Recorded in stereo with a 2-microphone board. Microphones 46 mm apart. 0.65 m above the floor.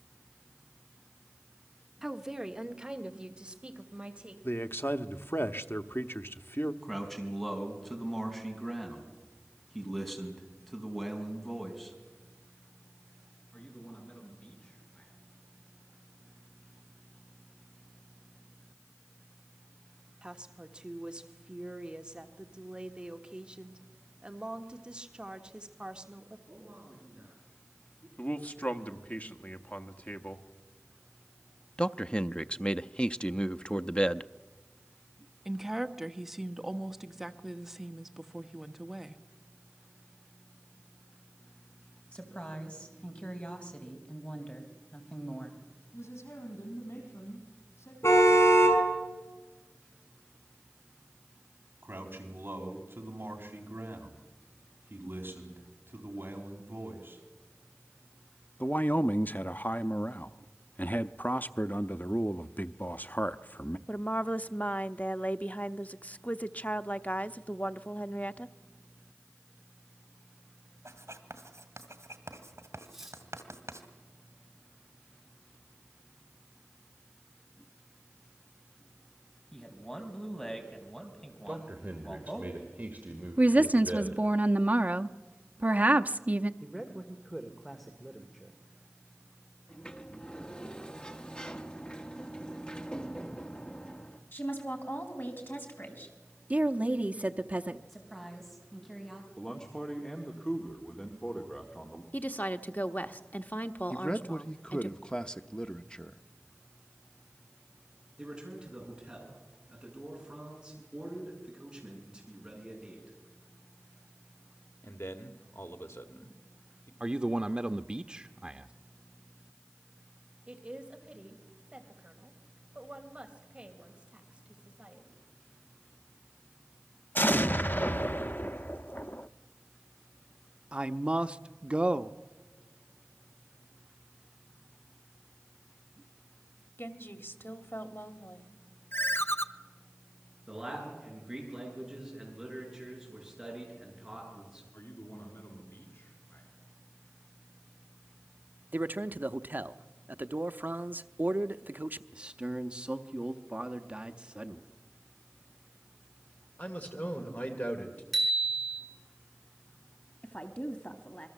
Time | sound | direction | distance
2.0 | a woman speaking | 5° right (ahead or behind) | 1.2 m
4.4 | a man speaking | 55° left (ahead or behind) | 0.9 m
6.8 | a man speaking | 5° left (ahead or behind) | 4.5 m
13.5 | a man speaking | 25° left (ahead or behind) | 7.5 m
20.2 | a woman speaking | 20° right (ahead or behind) | 1.6 m
26.5 | a man speaking | 40° right (ahead or behind) | 7.5 m
28.2 | a man speaking | 35° left (ahead or behind) | 1.3 m
31.8 | a man speaking | 20° left (ahead or behind) | 0.5 m
35.5 | a woman speaking | 5° right (ahead or behind) | 1.2 m
42.1 | a woman speaking | 25° left (ahead or behind) | 3.5 m
45.9 | a woman speaking | 75° left (ahead or behind) | 6.5 m
48.0 | a car horn | 80° left | 4.5 m
51.8 | a man speaking | 50° right (ahead or behind) | 4.5 m
58.6 | a man speaking | 40° left (ahead or behind) | 0.6 m
63.9 | a woman speaking | 35° left (ahead or behind) | 0.6 m
70.8 | writing | 85° right | 1.9 m
72.8 | cutlery clinking | 5° right (ahead or behind) | 4 m
79.5 | a man speaking | 10° left (ahead or behind) | 4 m
81.5 | a man speaking | 35° right (ahead or behind) | 2 m
83.4 | a woman speaking | 35° right (ahead or behind) | 0.8 m
86.6 | a man speaking | centre (ahead or behind) | 1.7 m
89.7 | a sliding door | 20° left (ahead or behind) | 1.5 m
94.3 | a woman speaking | 45° left (ahead or behind) | 4.5 m
96.5 | a woman speaking | 30° right (ahead or behind) | 1.1 m
97.9 | a woman speaking | 5° left (ahead or behind) | 6 m
99.4 | a man speaking | 15° left (ahead or behind) | 2 m
102.1 | a woman speaking | 40° left (ahead or behind) | 1.0 m
103.9 | a man speaking | 20° left (ahead or behind) | 0.9 m
108.2 | a man speaking | 20° right (ahead or behind) | 8.5 m
114.8 | a man speaking | 70° left (ahead or behind) | 1.9 m
117.0 | a man speaking | 20° right (ahead or behind) | 0.7 m
120.5 | a woman speaking | 25° right (ahead or behind) | 3.5 m
127.2 | an explosion | 45° left (ahead or behind) | 0.5 m
130.7 | a man speaking | 25° right (ahead or behind) | 0.6 m
136.8 | a woman speaking | 55° left (ahead or behind) | 1.6 m
138.9 | a ringtone | 50° left (ahead or behind) | 0.9 m
140.5 | a man speaking | 10° right (ahead or behind) | 9.5 m
144.7 | a man speaking | 65° left (ahead or behind) | 8 m
148.7 | a man speaking | 40° right (ahead or behind) | 0.7 m
152.1 | a man speaking | 20° right (ahead or behind) | 1.1 m
156.6 | a man speaking | 35° left (ahead or behind) | 2.5 m
158.1 | a bicycle bell | centre (ahead or behind) | 5 m
160.2 | a woman speaking | 35° left (ahead or behind) | 1.3 m